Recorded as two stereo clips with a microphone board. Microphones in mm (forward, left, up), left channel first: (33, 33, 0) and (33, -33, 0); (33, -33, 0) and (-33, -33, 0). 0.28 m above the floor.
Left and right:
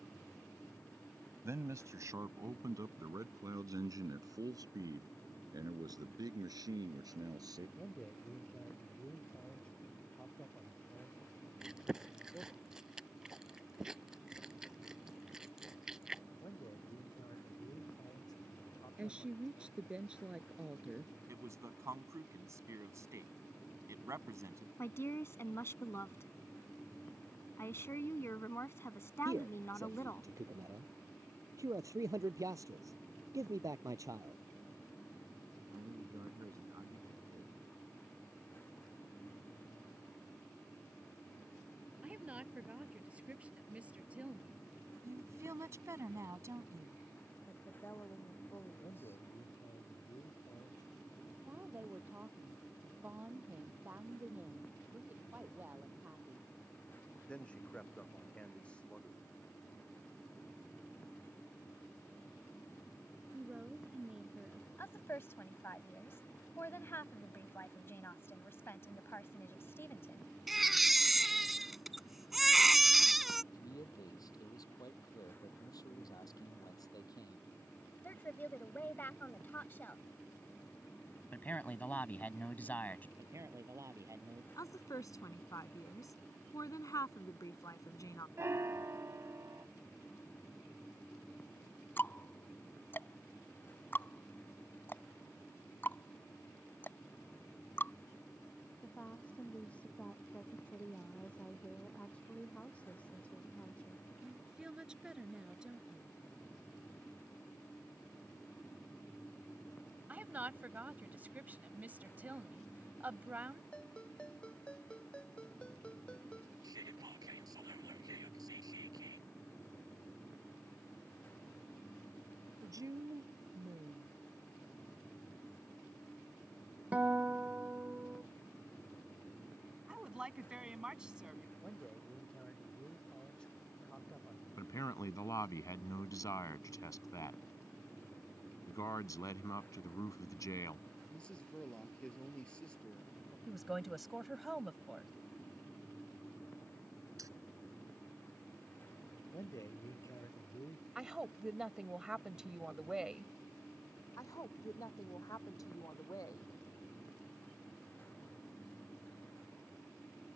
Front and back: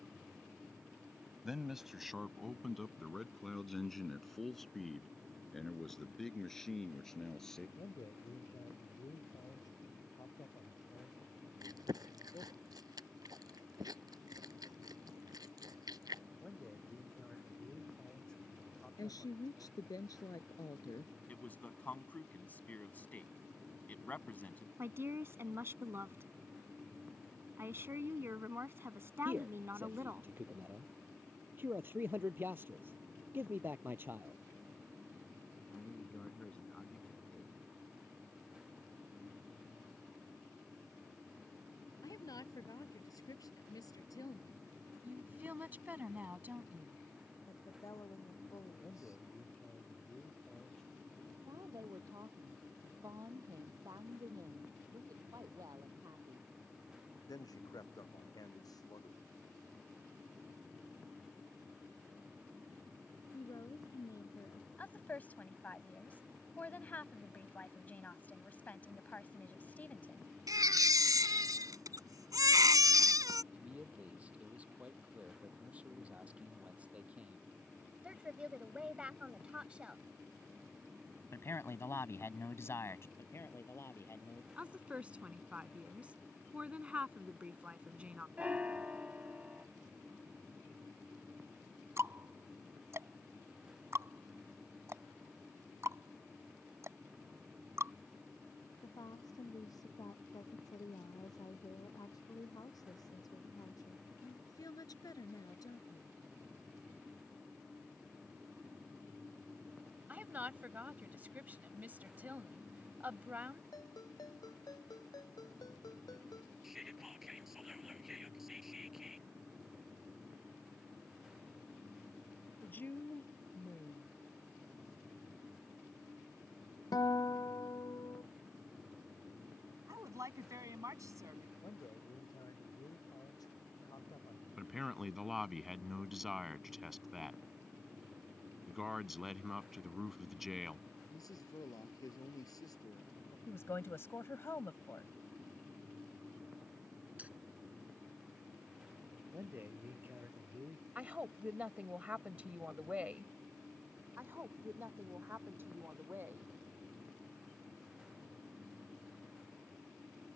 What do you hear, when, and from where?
1.4 s a man speaking: 100° right; by 7.7 s 85° right
7.8 s a man speaking: 15° left
11.6 s chewing: 170° right
16.4 s a man speaking: 75° left
19.0 s a woman speaking: 15° right
21.3 s a man speaking: 60° right
24.8 s a woman speaking: 135° left
29.2 s a man speaking: 125° right
35.5 s a man speaking: 70° right
42.0 s a woman speaking: 20° right
45.0 s a woman speaking: 120° right
47.5 s a woman speaking: 35° left
48.8 s a man speaking: 80° left
51.5 s a woman speaking: 150° right
57.2 s a man speaking: 15° left
63.3 s a woman speaking: 15° right
64.8 s a woman speaking: 55° left
70.5 s a baby crying: 175° right
73.5 s a man speaking: 110° left
78.0 s a woman speaking: 120° left
81.3 s a man speaking: 30° left
83.2 s a man speaking: 50° right
84.6 s a woman speaking: 110° left
88.4 s a piano: 115° right
92.0 s ticking: 140° left
98.8 s a woman speaking: 20° left
104.2 s a woman speaking: 15° right
110.1 s a woman speaking: 135° right
113.7 s a ringtone: 15° left
116.6 s whispering: 95° right
122.6 s a woman speaking: 60° right
126.9 s a guitar: 20° right
129.9 s a woman speaking: 165° right
131.6 s a man speaking: 15° left
134.6 s a man speaking: 95° left
141.1 s a man speaking: 15° left
143.5 s a woman speaking: 5° right
147.2 s keys jangling: 115° right
149.3 s a man speaking: 125° left
150.9 s a woman speaking: 155° right
154.2 s a woman speaking: 120° left